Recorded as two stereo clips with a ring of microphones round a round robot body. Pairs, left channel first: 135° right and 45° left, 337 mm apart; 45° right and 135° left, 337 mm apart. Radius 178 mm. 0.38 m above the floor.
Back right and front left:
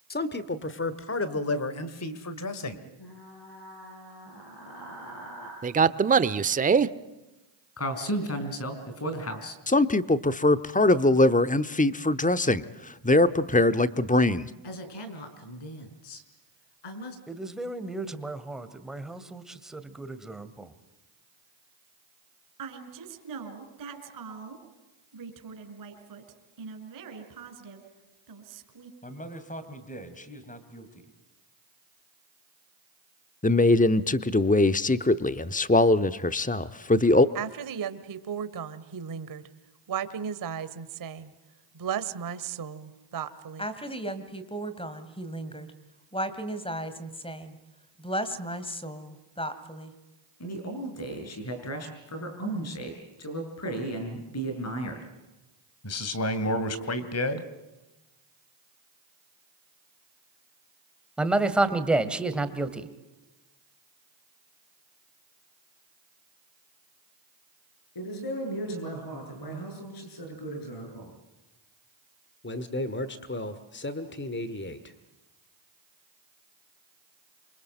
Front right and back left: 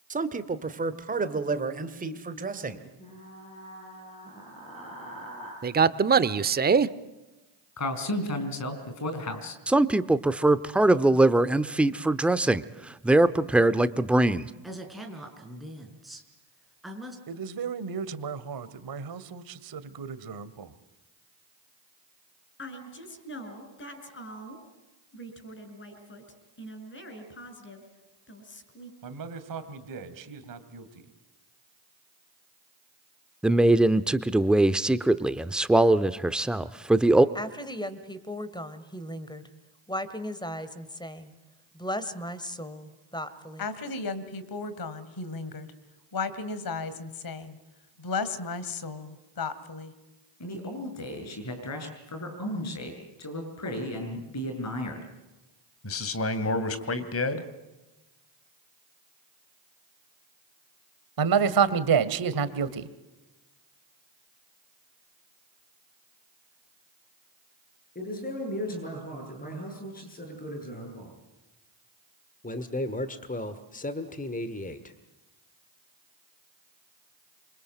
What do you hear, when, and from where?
0.1 s a man speaking: 175° right, 1.7 m; by 2.8 s 160° right, 2.5 m
3.0 s frying: 115° right, 8.5 m
5.6 s a man speaking: 95° left, 1.0 m
7.8 s a man speaking: 85° right, 4.5 m
9.7 s a man speaking: 145° right, 0.9 m
14.6 s a woman speaking: 135° right, 5.5 m
17.3 s a man speaking: 135° left, 1.9 m
22.6 s a woman speaking: 15° left, 5.5 m
29.0 s a man speaking: 160° left, 3 m
33.4 s a man speaking: 140° right, 0.8 m
37.4 s a woman speaking: 30° left, 1.9 m
43.6 s a woman speaking: 60° right, 2.5 m
50.4 s a man speaking: 90° right, 7 m
55.8 s a man speaking: 90° right, 2.5 m
61.2 s a man speaking: 130° left, 2 m
68.0 s a man speaking: 110° right, 8 m
72.4 s a man speaking: 100° right, 1.5 m